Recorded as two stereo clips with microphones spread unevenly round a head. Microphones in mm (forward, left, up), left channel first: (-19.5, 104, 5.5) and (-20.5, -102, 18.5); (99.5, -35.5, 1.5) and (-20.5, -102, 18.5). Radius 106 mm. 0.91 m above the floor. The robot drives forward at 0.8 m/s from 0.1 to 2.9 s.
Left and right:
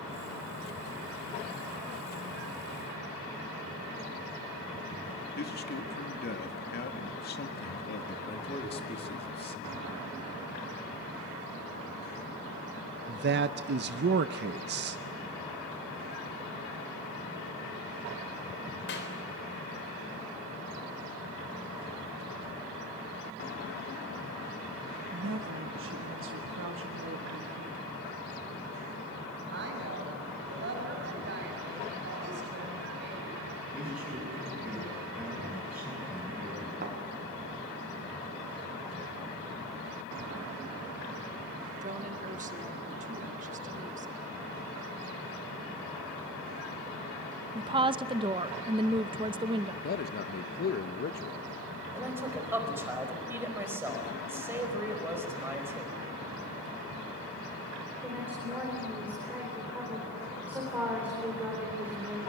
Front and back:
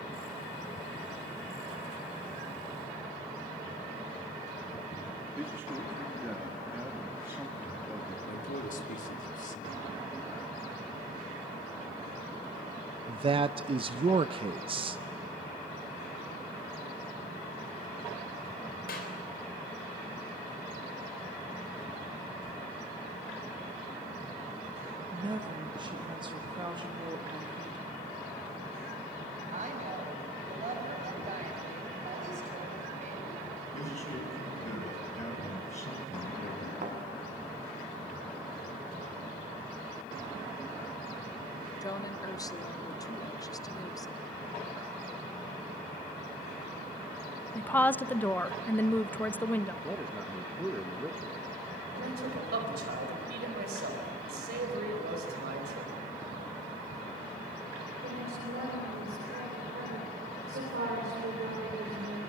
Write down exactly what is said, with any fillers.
Isso estou ligado. É só todas as That is your case. Never, she answered, crouching low at my feet. I know. Let her and Diane at least John and Ursula were too anxious to leave, so we paused at the door and then moved towards the window. That is not included in the ritual. And I took it up the child and beat it myself. Savory it was to my table. The next morning we was very covered, so far as we got ready to move.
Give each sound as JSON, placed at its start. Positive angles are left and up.
{"t": 5.4, "sound": "a man speaking", "azimuth_deg": 125, "distance_m": 1.6}
{"t": 8.3, "sound": "a man speaking", "azimuth_deg": 30, "distance_m": 2.0}
{"t": 13.1, "sound": "a man speaking", "azimuth_deg": -105, "distance_m": 0.5}
{"t": 18.9, "sound": "a clap", "azimuth_deg": 50, "distance_m": 4.0}
{"t": 25.1, "sound": "a woman speaking", "azimuth_deg": -95, "distance_m": 1.6}
{"t": 29.5, "sound": "a woman speaking", "azimuth_deg": -125, "distance_m": 6.5}
{"t": 33.7, "sound": "a man speaking", "azimuth_deg": -5, "distance_m": 6.0}
{"t": 36.8, "sound": "a thud", "azimuth_deg": -135, "distance_m": 5.0}
{"t": 41.8, "sound": "a woman speaking", "azimuth_deg": -35, "distance_m": 1.6}
{"t": 47.5, "sound": "a woman speaking", "azimuth_deg": -30, "distance_m": 0.7}
{"t": 49.8, "sound": "a man speaking", "azimuth_deg": 120, "distance_m": 0.7}
{"t": 51.9, "sound": "a man speaking", "azimuth_deg": -170, "distance_m": 4.5}
{"t": 58.0, "sound": "a woman speaking", "azimuth_deg": -170, "distance_m": 4.0}